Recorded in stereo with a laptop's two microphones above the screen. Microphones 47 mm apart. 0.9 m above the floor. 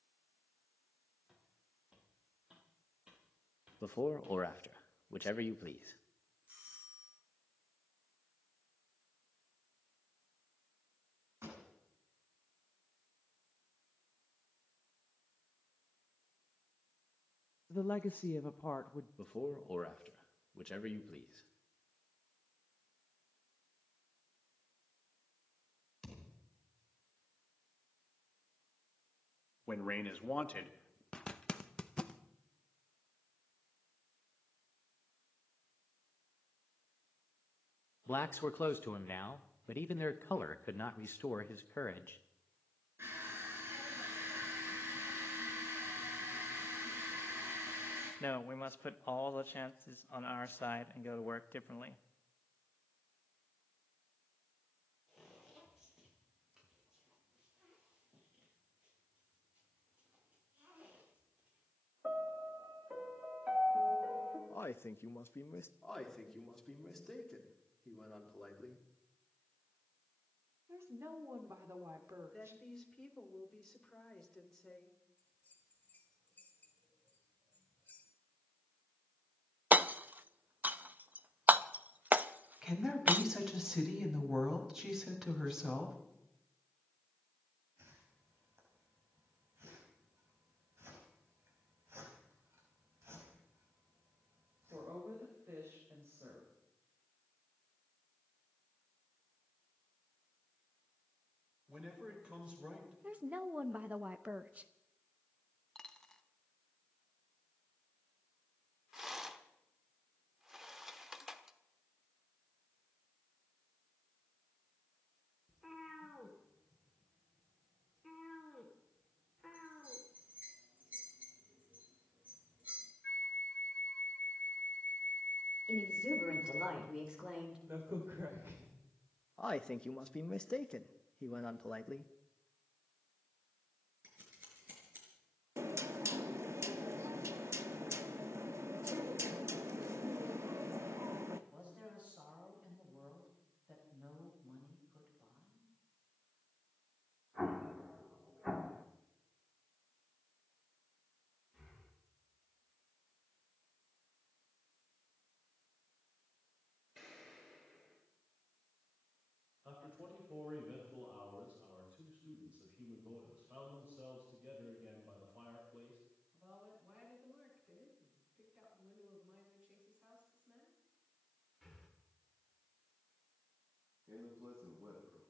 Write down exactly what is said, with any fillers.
Before or after, whichever you please. The legacy of a part would... Before or after, whichever you please. When rain is wanted, blacks were close to him now, but even their color could not restore his courage. No, we must put all the chances on our side and go to work differently. I think you must be mis- I think you must be mistaken, he went on politely. There's no one by the white birch. Then these people will be surprised and say, "Can there be such a city in the world?" she said to herself. Pour over the fish and serve. Whenever it comes right. There's no one by the white birch. In exuberant delight, we exclaimed, "Knuckle crack." I think you must be mistaken, he went on politely. Was there a sorrow in the world that no money could buy? After twenty-four eventful hours, our two students of human motives found themselves together again by the fireplace. It all went wide of the mark, did it? You picked out the window of Miser Chase's house this man? In the pleasant weather,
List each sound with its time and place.
1.3 s footsteps: 15° right (ahead or behind), 6.5 m; by 4.4 s 30° right (ahead or behind), 5.5 m
3.8 s a man speaking: 55° left (ahead or behind), 0.6 m
6.5 s a doorbell: 35° right (ahead or behind), 5 m
11.4 s a pop: 75° right (ahead or behind), 5.5 m
17.7 s a woman speaking: 40° left (ahead or behind), 0.5 m
19.2 s a man speaking: 15° left (ahead or behind), 1.2 m
26.0 s a thud: 5° left (ahead or behind), 5 m
29.7 s a man speaking: 30° left (ahead or behind), 1.6 m
31.1 s a zipper: 20° left (ahead or behind), 0.7 m
38.1 s a man speaking: 55° left (ahead or behind), 0.8 m
43.0 s crushing: 70° right (ahead or behind), 6 m
48.2 s a man speaking: 50° left (ahead or behind), 0.7 m
55.1 s footsteps: 5° right (ahead or behind), 9 m; by 61.7 s 40° right (ahead or behind), 10.5 m
62.0 s a piano: 25° right (ahead or behind), 2.5 m
64.5 s a man speaking: 60° left (ahead or behind), 0.8 m
65.8 s a man speaking: 10° left (ahead or behind), 2 m
70.7 s a woman speaking: 75° right (ahead or behind), 2.5 m
72.3 s a woman speaking: 10° left (ahead or behind), 3.5 m
75.2 s a bell: 35° left (ahead or behind), 4 m
79.7 s hammering: 40° right (ahead or behind), 0.6 m
82.6 s a woman speaking: 10° right (ahead or behind), 6 m
87.8 s a whoosh: 70° right (ahead or behind), 5.5 m
94.7 s a woman speaking: 80° right, 4.5 m
101.7 s a man speaking: 25° right (ahead or behind), 4.5 m
103.0 s a woman speaking: 30° right (ahead or behind), 0.8 m
105.8 s a dropped coin: 15° left (ahead or behind), 1.4 m
108.9 s a rattle: 10° right (ahead or behind), 0.8 m
115.5 s a cat meowing: centre (ahead or behind), 2.5 m
119.5 s a bell: 35° right (ahead or behind), 5 m
123.0 s a flute: 30° left (ahead or behind), 1.2 m
125.7 s a woman speaking: 20° right (ahead or behind), 4 m
127.7 s a crack: 60° right (ahead or behind), 3 m
129.4 s a man speaking: 20° left (ahead or behind), 0.6 m
134.0 s scissors: 50° right (ahead or behind), 4.5 m
135.6 s knocking: 85° right, 0.8 m
141.5 s a woman speaking: 30° right (ahead or behind), 6.5 m
147.4 s an explosion: 10° right (ahead or behind), 1.2 m
151.5 s breathing: 20° right (ahead or behind), 9 m
157.0 s an explosion: 5° right (ahead or behind), 9 m
159.7 s a man speaking: 30° right (ahead or behind), 4.5 m
166.3 s a woman speaking: 30° right (ahead or behind), 7 m
171.6 s breathing: centre (ahead or behind), 2.5 m
174.1 s a man speaking: 65° right (ahead or behind), 8 m